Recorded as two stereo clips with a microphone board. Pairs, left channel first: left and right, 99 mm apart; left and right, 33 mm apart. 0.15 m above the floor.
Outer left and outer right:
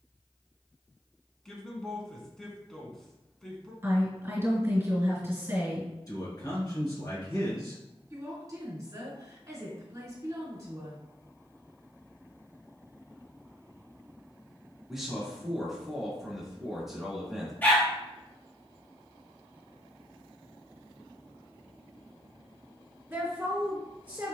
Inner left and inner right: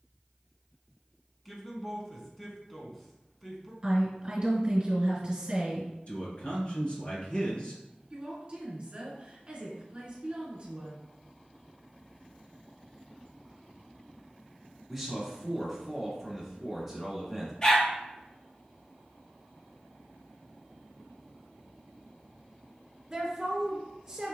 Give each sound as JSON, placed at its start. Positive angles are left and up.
{"t": 1.4, "sound": "a man speaking", "side_deg": 5, "distance_m": 1.0}
{"t": 3.8, "sound": "a woman speaking", "side_deg": -25, "distance_m": 1.7}
{"t": 6.1, "sound": "a man speaking", "side_deg": 40, "distance_m": 1.8}
{"t": 8.1, "sound": "a woman speaking", "side_deg": -35, "distance_m": 1.4}
{"t": 14.9, "sound": "a man speaking", "side_deg": -5, "distance_m": 1.7}
{"t": 17.6, "sound": "a dog barking", "side_deg": 20, "distance_m": 1.4}
{"t": 23.1, "sound": "a woman speaking", "side_deg": -15, "distance_m": 1.8}